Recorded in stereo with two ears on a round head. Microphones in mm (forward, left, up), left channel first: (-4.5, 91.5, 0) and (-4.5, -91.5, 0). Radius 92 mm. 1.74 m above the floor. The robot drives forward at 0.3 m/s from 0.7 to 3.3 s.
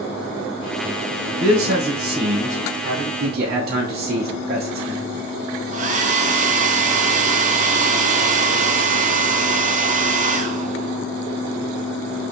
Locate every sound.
1.4 s a man speaking: 60° right (ahead or behind), 1.2 m; by 3.1 s 55° right (ahead or behind), 1.3 m
3.2 s a man speaking: 45° right (ahead or behind), 0.9 m; by 5.2 s 50° right (ahead or behind), 0.8 m
5.7 s a hair dryer: 35° right (ahead or behind), 0.8 m